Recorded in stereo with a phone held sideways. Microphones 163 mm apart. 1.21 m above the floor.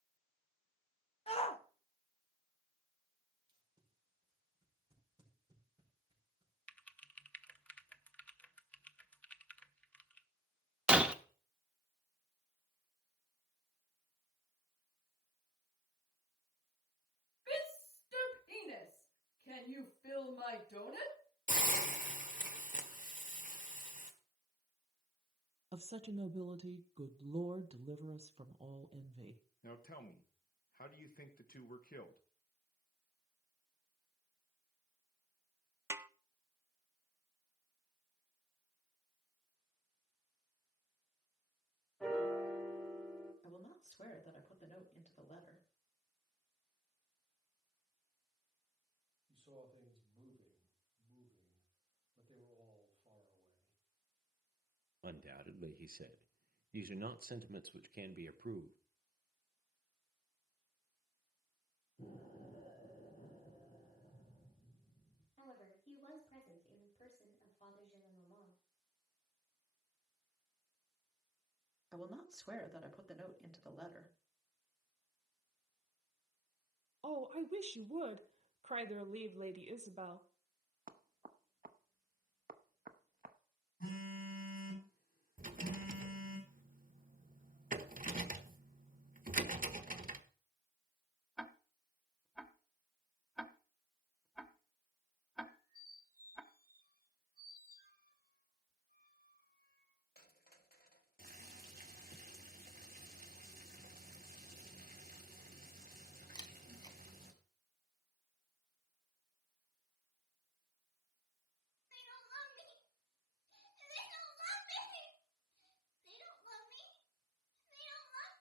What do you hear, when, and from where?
1.3 s a shout: 40° left (ahead or behind), 1.0 m
3.5 s tape being pulled: 30° right (ahead or behind), 5 m
6.7 s typing on a keyboard: 10° left (ahead or behind), 0.6 m
10.9 s breaking glass: 5° right (ahead or behind), 0.8 m
17.5 s a shout: 80° left, 6.5 m
21.5 s a hiss: 50° left (ahead or behind), 1.5 m
25.7 s a woman speaking: 40° right (ahead or behind), 0.9 m
29.6 s a man speaking: 65° left (ahead or behind), 1.6 m
35.9 s a snare drum: 15° right (ahead or behind), 0.6 m
42.0 s a piano: centre (ahead or behind), 4.5 m
43.4 s a woman speaking: 45° left (ahead or behind), 3 m
49.3 s a man speaking: 30° right (ahead or behind), 5.5 m
55.0 s a man speaking: 65° right (ahead or behind), 0.8 m
62.0 s an explosion: 60° left (ahead or behind), 4.5 m
65.4 s a woman speaking: 40° left (ahead or behind), 5 m
71.9 s a woman speaking: 5° right (ahead or behind), 2 m
77.0 s a woman speaking: 45° right (ahead or behind), 1.1 m
80.9 s knocking: 65° right (ahead or behind), 0.8 m
83.8 s a phone buzzing: 75° left (ahead or behind), 8 m
85.4 s a rattle: 55° right (ahead or behind), 1.2 m
91.4 s ticking: centre (ahead or behind), 1.0 m
95.4 s a squeak: 70° left (ahead or behind), 1.5 m
101.2 s boiling: 65° right (ahead or behind), 3 m
106.3 s a camera shutter: 25° left (ahead or behind), 1.5 m
111.9 s crying: 85° left, 3.5 m